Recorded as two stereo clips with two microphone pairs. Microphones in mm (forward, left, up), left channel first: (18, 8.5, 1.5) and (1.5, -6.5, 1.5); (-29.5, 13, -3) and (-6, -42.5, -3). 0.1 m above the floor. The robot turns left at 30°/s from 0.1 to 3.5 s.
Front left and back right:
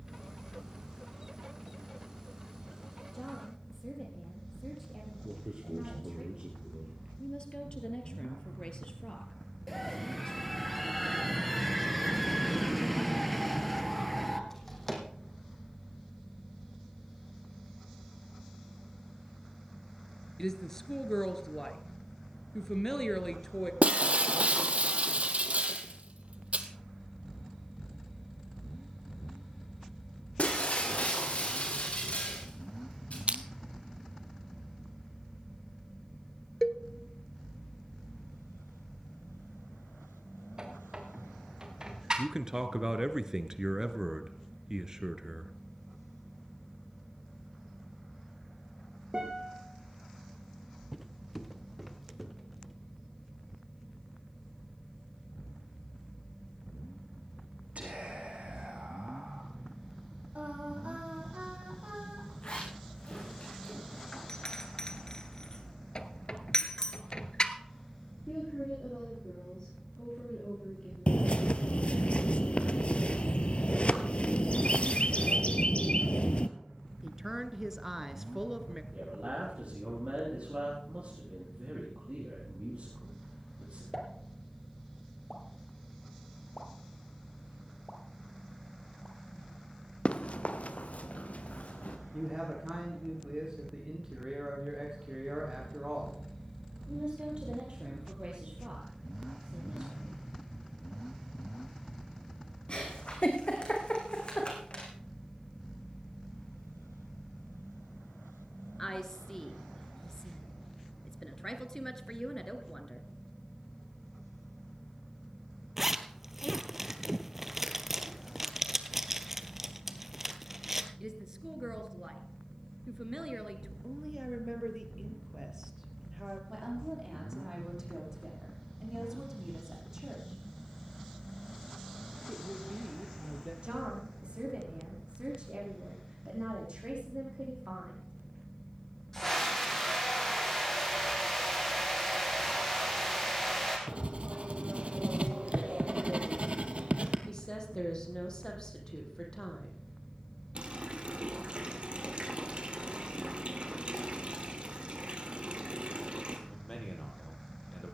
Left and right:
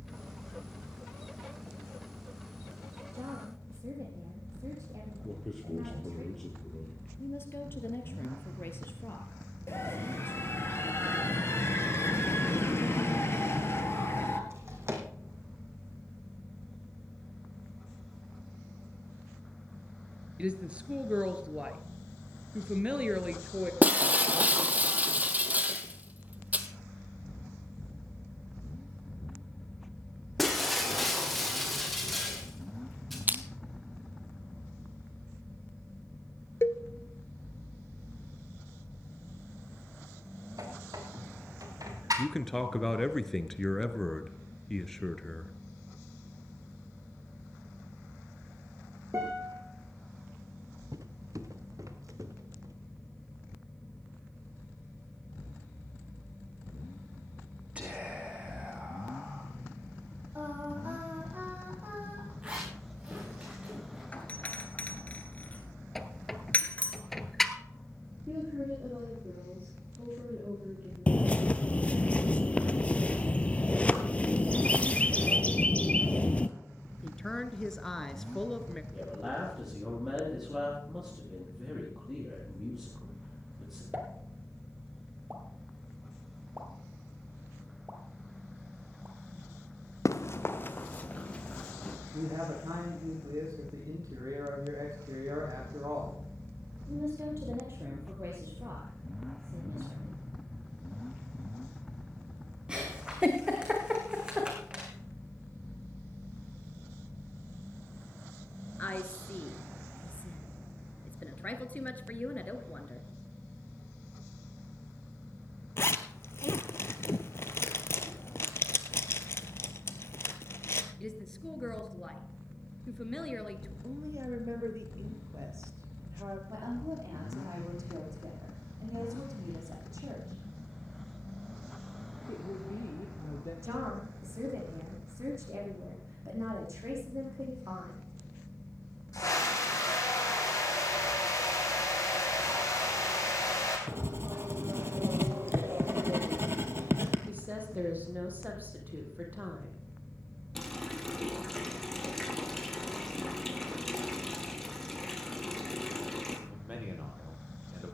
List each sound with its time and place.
3.1 s a woman speaking: 40° right, 4.5 m; by 6.2 s 50° right, 4.5 m
5.2 s a man speaking: 165° right, 2 m
7.2 s a woman speaking: 75° left, 1.7 m
9.7 s a scream: 130° left, 2.5 m
14.5 s a drawer: 30° right, 2.5 m
20.4 s a woman speaking: 10° right, 1.3 m
23.8 s breaking glass: 130° right, 1.2 m
30.4 s breaking glass: 25° left, 5 m
33.3 s crushing: 125° right, 0.8 m
36.6 s a cowbell: 110° left, 1.1 m
40.6 s a squeak: 80° right, 3.5 m
42.2 s a man speaking: 170° right, 1.2 m
49.1 s a guitar: 90° right, 4 m
50.9 s footsteps: 50° right, 1.3 m; by 52.7 s 45° right, 2.5 m
57.8 s whispering: 135° right, 6.5 m
60.4 s singing: 120° right, 5.5 m
62.4 s a zipper: 5° left, 9.5 m
64.1 s a doorbell: 70° left, 1.9 m
66.0 s a squeak: 25° left, 1.0 m
68.3 s a woman speaking: 5° right, 7.5 m
71.1 s a bird: 45° left, 0.8 m
77.0 s a woman speaking: 175° right, 1.1 m
78.9 s a man speaking: 155° right, 5 m
83.9 s a pop: 15° right, 2.5 m
90.0 s running footsteps: 85° left, 1.1 m; by 92.0 s 35° left, 2.5 m
92.1 s a man speaking: 75° right, 8.5 m
96.9 s a woman speaking: 95° right, 3 m
102.7 s a giggle: 5° left, 3.5 m
108.8 s a woman speaking: 85° left, 1.5 m
115.8 s a zipper: 150° left, 0.9 m
121.0 s a woman speaking: 175° right, 1.6 m
123.8 s a woman speaking: 70° right, 2 m
126.5 s a woman speaking: 65° right, 6 m
132.3 s a woman speaking: 135° left, 2.5 m
133.6 s a woman speaking: 100° right, 6 m
139.1 s a scream: 115° left, 4 m
143.9 s writing: 110° right, 1.0 m
147.3 s a woman speaking: 10° right, 4 m
150.6 s a running tap: 165° right, 2 m
156.5 s a man speaking: 5° right, 3.5 m